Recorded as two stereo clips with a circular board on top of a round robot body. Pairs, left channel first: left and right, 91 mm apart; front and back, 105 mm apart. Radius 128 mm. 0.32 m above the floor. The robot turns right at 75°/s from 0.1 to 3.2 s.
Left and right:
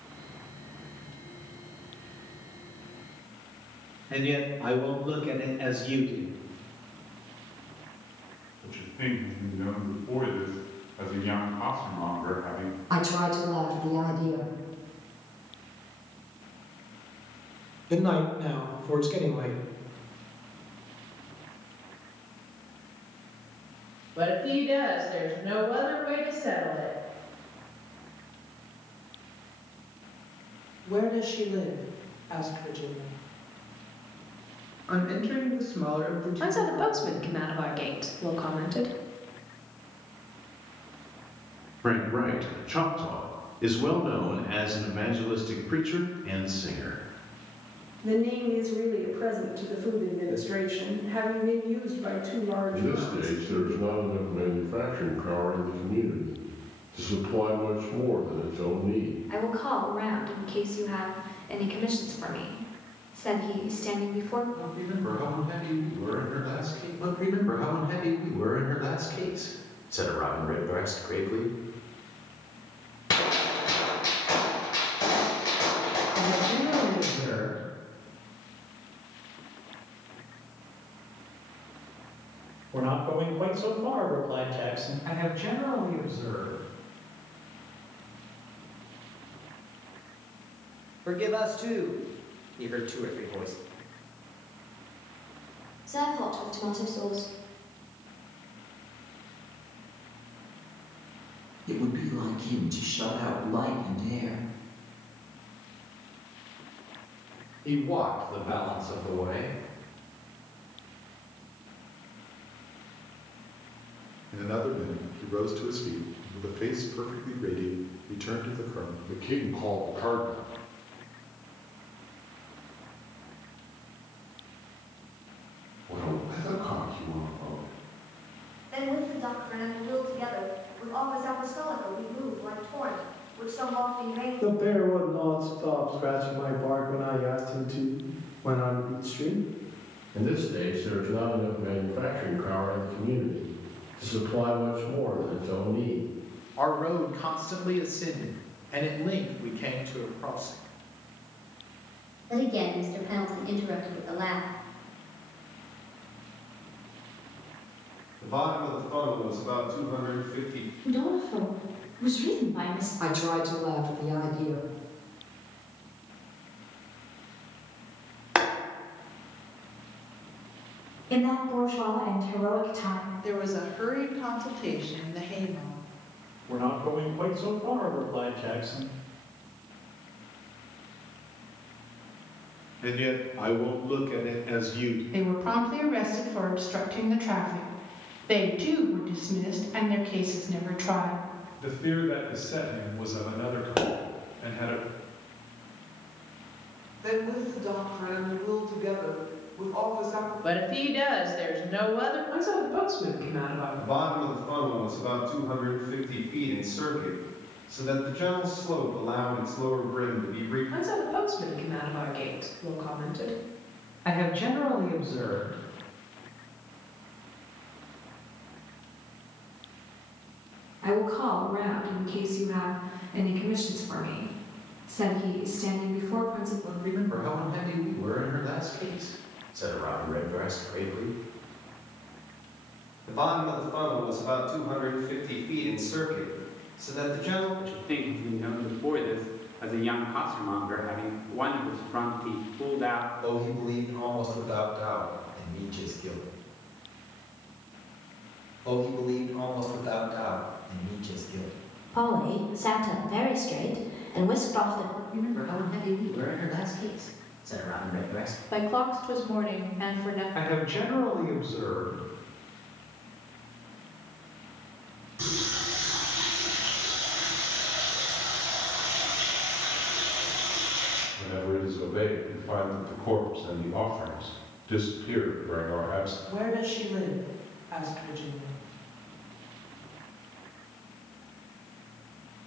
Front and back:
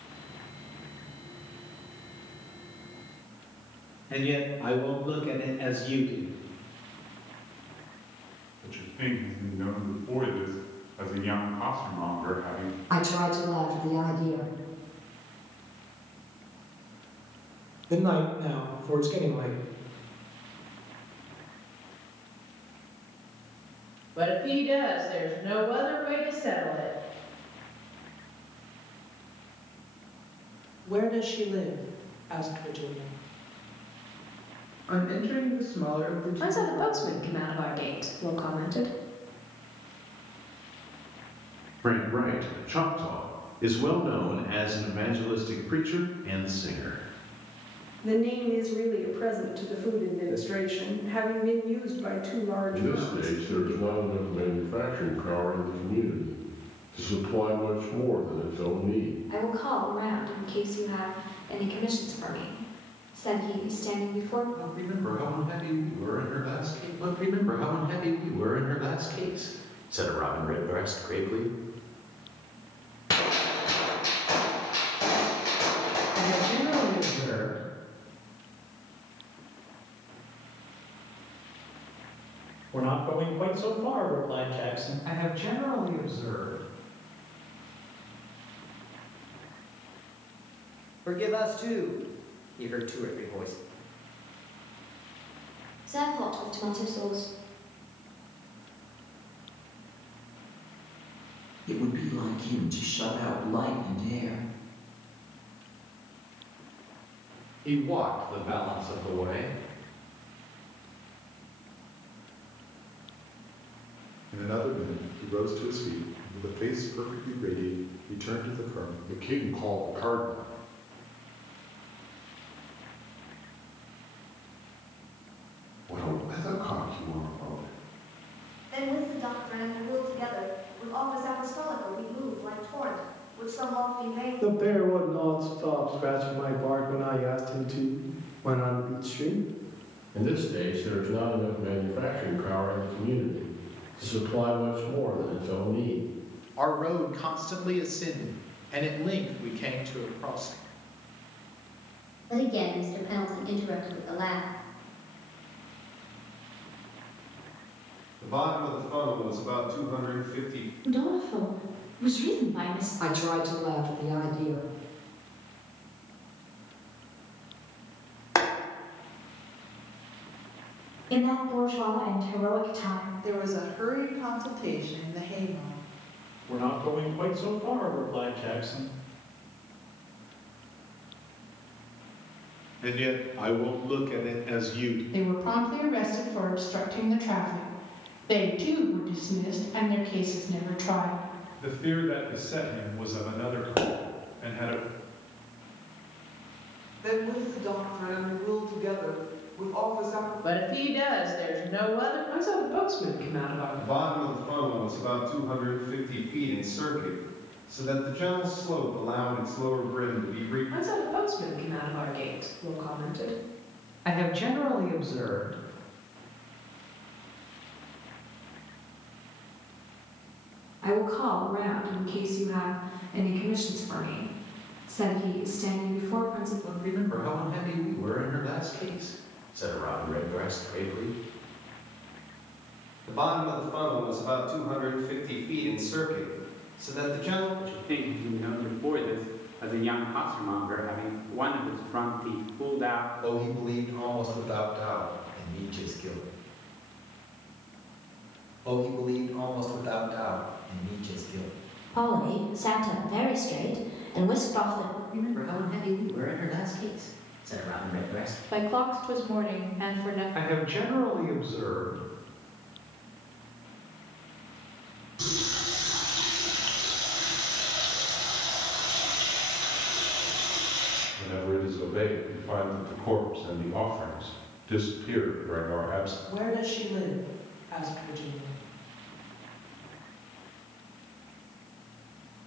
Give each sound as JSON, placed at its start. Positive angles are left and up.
{"t": 4.1, "sound": "a man speaking", "azimuth_deg": -40, "distance_m": 0.9}
{"t": 8.6, "sound": "a man speaking", "azimuth_deg": 90, "distance_m": 2.0}
{"t": 12.9, "sound": "a woman speaking", "azimuth_deg": -120, "distance_m": 1.7}
{"t": 17.9, "sound": "a man speaking", "azimuth_deg": 170, "distance_m": 1.1}
{"t": 24.2, "sound": "a woman speaking", "azimuth_deg": -95, "distance_m": 1.5}
{"t": 30.9, "sound": "a woman speaking", "azimuth_deg": 95, "distance_m": 1.1}
{"t": 34.9, "sound": "a woman speaking", "azimuth_deg": 15, "distance_m": 1.3}
{"t": 36.4, "sound": "a woman speaking", "azimuth_deg": 10, "distance_m": 1.0}
{"t": 41.8, "sound": "a man speaking", "azimuth_deg": -160, "distance_m": 1.0}
{"t": 48.0, "sound": "a woman speaking", "azimuth_deg": -95, "distance_m": 1.3}
{"t": 52.7, "sound": "a man speaking", "azimuth_deg": -60, "distance_m": 1.0}
{"t": 59.3, "sound": "a woman speaking", "azimuth_deg": 15, "distance_m": 1.2}
{"t": 64.5, "sound": "a man speaking", "azimuth_deg": -110, "distance_m": 1.5}
{"t": 67.0, "sound": "a man speaking", "azimuth_deg": 115, "distance_m": 1.2}
{"t": 73.1, "sound": "a gunshot", "azimuth_deg": 55, "distance_m": 1.5}
{"t": 76.2, "sound": "a man speaking", "azimuth_deg": 70, "distance_m": 1.7}
{"t": 82.7, "sound": "a man speaking", "azimuth_deg": -60, "distance_m": 1.6}
{"t": 85.0, "sound": "a man speaking", "azimuth_deg": -130, "distance_m": 1.5}
{"t": 91.1, "sound": "a man speaking", "azimuth_deg": -45, "distance_m": 0.8}
{"t": 95.9, "sound": "a woman speaking", "azimuth_deg": 105, "distance_m": 1.4}
{"t": 101.7, "sound": "a woman speaking", "azimuth_deg": -55, "distance_m": 1.8}
{"t": 107.7, "sound": "a man speaking", "azimuth_deg": 110, "distance_m": 1.2}
{"t": 114.3, "sound": "a man speaking", "azimuth_deg": -165, "distance_m": 0.9}
{"t": 119.1, "sound": "a man speaking", "azimuth_deg": 80, "distance_m": 1.7}
{"t": 125.9, "sound": "a man speaking", "azimuth_deg": -105, "distance_m": 2.0}
{"t": 128.7, "sound": "a woman speaking", "azimuth_deg": -140, "distance_m": 1.6}
{"t": 134.4, "sound": "a man speaking", "azimuth_deg": 95, "distance_m": 1.7}
{"t": 140.1, "sound": "a man speaking", "azimuth_deg": -105, "distance_m": 1.8}
{"t": 146.6, "sound": "a man speaking", "azimuth_deg": 75, "distance_m": 0.9}
{"t": 152.3, "sound": "a woman speaking", "azimuth_deg": -45, "distance_m": 1.4}
{"t": 158.2, "sound": "a man speaking", "azimuth_deg": 115, "distance_m": 1.9}
{"t": 160.8, "sound": "a woman speaking", "azimuth_deg": 100, "distance_m": 1.3}
{"t": 163.0, "sound": "a woman speaking", "azimuth_deg": -125, "distance_m": 1.2}
{"t": 168.3, "sound": "boiling", "azimuth_deg": -20, "distance_m": 0.8}
{"t": 171.1, "sound": "a woman speaking", "azimuth_deg": 50, "distance_m": 1.9}
{"t": 173.2, "sound": "a woman speaking", "azimuth_deg": 175, "distance_m": 1.0}
{"t": 176.5, "sound": "a man speaking", "azimuth_deg": -85, "distance_m": 1.7}
{"t": 182.8, "sound": "a man speaking", "azimuth_deg": 70, "distance_m": 0.8}
{"t": 185.1, "sound": "a woman speaking", "azimuth_deg": -20, "distance_m": 1.2}
{"t": 191.6, "sound": "a man speaking", "azimuth_deg": 65, "distance_m": 1.3}
{"t": 193.8, "sound": "a pop", "azimuth_deg": -150, "distance_m": 1.2}
{"t": 197.0, "sound": "a woman speaking", "azimuth_deg": -120, "distance_m": 1.7}
{"t": 200.4, "sound": "a woman speaking", "azimuth_deg": 15, "distance_m": 1.0}
{"t": 202.3, "sound": "a woman speaking", "azimuth_deg": -75, "distance_m": 1.8}
{"t": 203.8, "sound": "a man speaking", "azimuth_deg": 50, "distance_m": 2.0}
{"t": 210.7, "sound": "a woman speaking", "azimuth_deg": 140, "distance_m": 1.6}
{"t": 214.1, "sound": "a man speaking", "azimuth_deg": 85, "distance_m": 1.0}
{"t": 220.8, "sound": "a woman speaking", "azimuth_deg": -120, "distance_m": 1.8}
{"t": 226.6, "sound": "a man speaking", "azimuth_deg": -65, "distance_m": 1.7}
{"t": 233.1, "sound": "a man speaking", "azimuth_deg": 115, "distance_m": 1.8}
{"t": 237.6, "sound": "a man speaking", "azimuth_deg": 155, "distance_m": 0.9}
{"t": 243.2, "sound": "a man speaking", "azimuth_deg": -105, "distance_m": 1.7}
{"t": 248.7, "sound": "a man speaking", "azimuth_deg": 110, "distance_m": 1.7}
{"t": 251.9, "sound": "a woman speaking", "azimuth_deg": 40, "distance_m": 1.3}
{"t": 254.9, "sound": "a man speaking", "azimuth_deg": 80, "distance_m": 1.2}
{"t": 258.5, "sound": "a woman speaking", "azimuth_deg": 130, "distance_m": 0.9}
{"t": 260.4, "sound": "a man speaking", "azimuth_deg": 120, "distance_m": 1.1}
{"t": 265.2, "sound": "a running tap", "azimuth_deg": -145, "distance_m": 1.2}
{"t": 271.2, "sound": "a man speaking", "azimuth_deg": 105, "distance_m": 1.8}
{"t": 276.3, "sound": "a woman speaking", "azimuth_deg": -45, "distance_m": 1.7}